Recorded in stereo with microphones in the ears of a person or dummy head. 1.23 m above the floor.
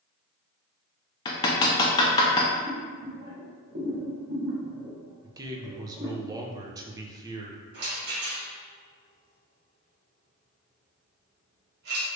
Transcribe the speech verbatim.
Ging was no longer to be feared.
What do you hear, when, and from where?
1.2 s hammering: 20° left (ahead or behind), 0.5 m
2.6 s boiling: 35° right (ahead or behind), 1.9 m
5.2 s a man speaking: 20° right (ahead or behind), 0.5 m
7.7 s a rattle: 55° right (ahead or behind), 1.8 m